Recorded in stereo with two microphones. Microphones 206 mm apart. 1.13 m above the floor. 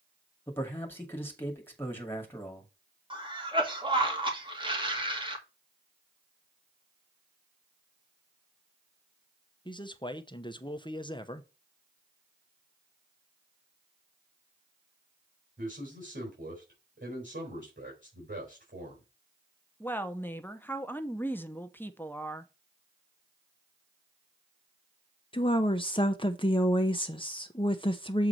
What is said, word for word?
But perhaps he could escape exposure after all. He's as white and as wolfy as ever. This is the simplest, and in some respects, the best form. Well, neighbor, how unreasonable people are. Two hours south of the oasis, with the three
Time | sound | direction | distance
0.5 | a man speaking | 10° left (ahead or behind) | 2 m
3.1 | a cough | 25° right (ahead or behind) | 2.0 m
9.7 | a man speaking | 25° left (ahead or behind) | 0.8 m
15.6 | a man speaking | 70° right (ahead or behind) | 4 m
19.8 | a woman speaking | 10° left (ahead or behind) | 0.7 m
25.3 | a woman speaking | 25° left (ahead or behind) | 0.6 m